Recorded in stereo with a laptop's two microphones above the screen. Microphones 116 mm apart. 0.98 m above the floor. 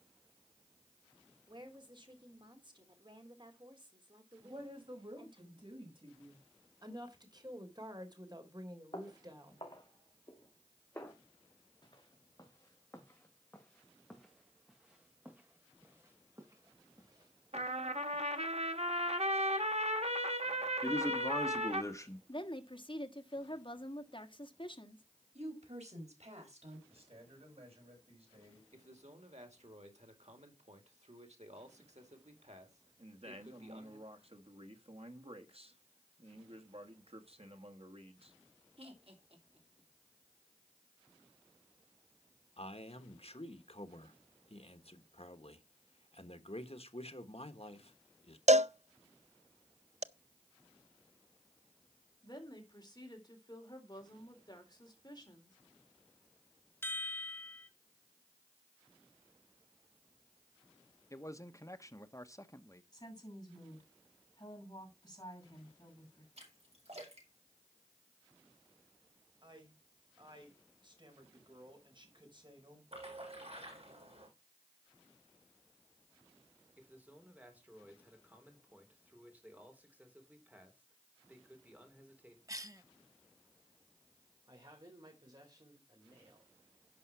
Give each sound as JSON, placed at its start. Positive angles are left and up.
{"t": 1.5, "sound": "a woman speaking", "side_deg": -45, "distance_m": 3.0}
{"t": 4.4, "sound": "a woman speaking", "side_deg": -50, "distance_m": 5.0}
{"t": 6.8, "sound": "a woman speaking", "side_deg": -35, "distance_m": 3.0}
{"t": 8.9, "sound": "footsteps", "side_deg": 45, "distance_m": 5.0}
{"t": 11.8, "sound": "footsteps", "side_deg": 40, "distance_m": 4.0}
{"t": 17.5, "sound": "a trumpet", "side_deg": -65, "distance_m": 1.4}
{"t": 20.8, "sound": "a man speaking", "side_deg": 25, "distance_m": 1.4}
{"t": 22.3, "sound": "a woman speaking", "side_deg": 45, "distance_m": 1.6}
{"t": 25.4, "sound": "a woman speaking", "side_deg": -70, "distance_m": 4.0}
{"t": 26.9, "sound": "a man speaking", "side_deg": -60, "distance_m": 6.5}
{"t": 28.7, "sound": "a man speaking", "side_deg": -70, "distance_m": 2.5}
{"t": 33.0, "sound": "a man speaking", "side_deg": -60, "distance_m": 1.6}
{"t": 38.8, "sound": "laughter", "side_deg": -55, "distance_m": 3.0}
{"t": 42.6, "sound": "a man speaking", "side_deg": 60, "distance_m": 1.3}
{"t": 48.5, "sound": "a cowbell", "side_deg": -75, "distance_m": 0.5}
{"t": 52.2, "sound": "a woman speaking", "side_deg": 35, "distance_m": 4.0}
{"t": 56.8, "sound": "a chime", "side_deg": 20, "distance_m": 1.3}
{"t": 61.1, "sound": "a man speaking", "side_deg": 25, "distance_m": 1.1}
{"t": 62.9, "sound": "a woman speaking", "side_deg": 35, "distance_m": 7.0}
{"t": 66.4, "sound": "a splash", "side_deg": -65, "distance_m": 5.5}
{"t": 69.4, "sound": "a man speaking", "side_deg": -45, "distance_m": 4.5}
{"t": 72.9, "sound": "a splash", "side_deg": -60, "distance_m": 6.5}
{"t": 76.8, "sound": "a man speaking", "side_deg": -15, "distance_m": 4.0}
{"t": 82.5, "sound": "a cough", "side_deg": -30, "distance_m": 0.7}
{"t": 84.5, "sound": "a man speaking", "side_deg": -45, "distance_m": 4.0}